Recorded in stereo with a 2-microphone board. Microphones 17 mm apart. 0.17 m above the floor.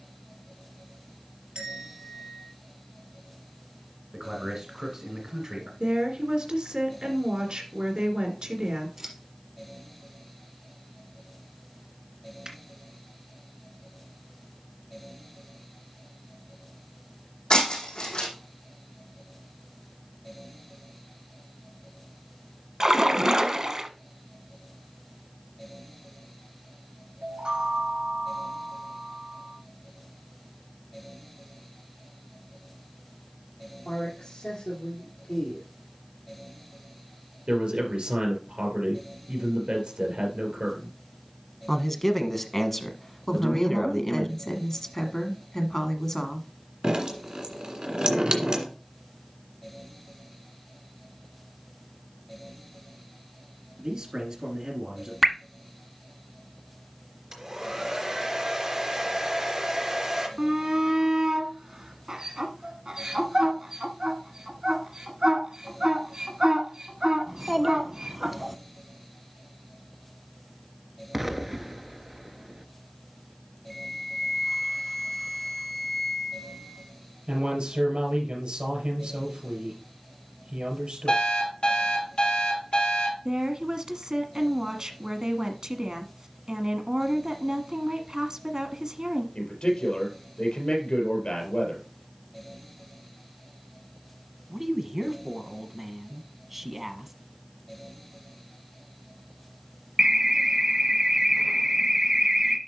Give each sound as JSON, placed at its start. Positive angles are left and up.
{"t": 1.6, "sound": "a bell", "side_deg": -55, "distance_m": 5.0}
{"t": 4.1, "sound": "a man speaking", "side_deg": -40, "distance_m": 1.6}
{"t": 5.8, "sound": "a woman speaking", "side_deg": -60, "distance_m": 3.0}
{"t": 9.0, "sound": "scissors", "side_deg": -25, "distance_m": 3.0}
{"t": 12.4, "sound": "a finger snap", "side_deg": -40, "distance_m": 1.9}
{"t": 17.5, "sound": "breaking glass", "side_deg": 60, "distance_m": 4.0}
{"t": 22.8, "sound": "a splash", "side_deg": -30, "distance_m": 0.7}
{"t": 27.2, "sound": "a chime", "side_deg": -70, "distance_m": 5.5}
{"t": 33.9, "sound": "a man speaking", "side_deg": 70, "distance_m": 3.0}
{"t": 37.5, "sound": "a man speaking", "side_deg": -65, "distance_m": 3.0}
{"t": 41.7, "sound": "a man speaking", "side_deg": 20, "distance_m": 1.1}
{"t": 43.3, "sound": "a woman speaking", "side_deg": 30, "distance_m": 1.4}
{"t": 46.8, "sound": "dripping", "side_deg": -50, "distance_m": 2.0}
{"t": 53.8, "sound": "a man speaking", "side_deg": -55, "distance_m": 1.8}
{"t": 55.2, "sound": "dripping", "side_deg": 0, "distance_m": 0.8}
{"t": 57.3, "sound": "a hair dryer", "side_deg": -30, "distance_m": 3.5}
{"t": 60.4, "sound": "a shout", "side_deg": -40, "distance_m": 1.3}
{"t": 67.3, "sound": "a child speaking", "side_deg": -5, "distance_m": 0.8}
{"t": 71.1, "sound": "an explosion", "side_deg": -15, "distance_m": 0.5}
{"t": 73.7, "sound": "a flute", "side_deg": 20, "distance_m": 1.8}
{"t": 77.3, "sound": "a man speaking", "side_deg": -70, "distance_m": 5.0}
{"t": 81.1, "sound": "an alarm clock", "side_deg": 75, "distance_m": 2.5}
{"t": 83.2, "sound": "a woman speaking", "side_deg": -40, "distance_m": 1.3}
{"t": 89.3, "sound": "a man speaking", "side_deg": 70, "distance_m": 3.5}
{"t": 94.5, "sound": "a woman speaking", "side_deg": -10, "distance_m": 1.0}
{"t": 100.0, "sound": "an alarm", "side_deg": -30, "distance_m": 1.1}